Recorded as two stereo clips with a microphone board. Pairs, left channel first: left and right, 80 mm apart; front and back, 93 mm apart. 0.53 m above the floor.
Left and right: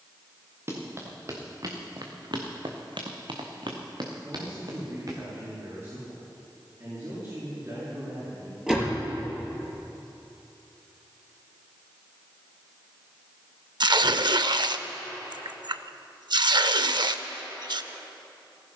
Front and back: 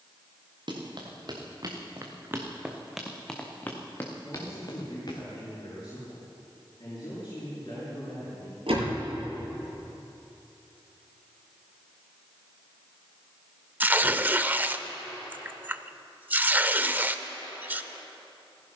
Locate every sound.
0.7 s running footsteps: 150° right, 3.5 m; by 5.2 s 40° right, 3.5 m
4.2 s a man speaking: 40° right, 7 m
8.7 s a door slam: 170° right, 7 m
13.8 s tearing paper: 110° right, 0.5 m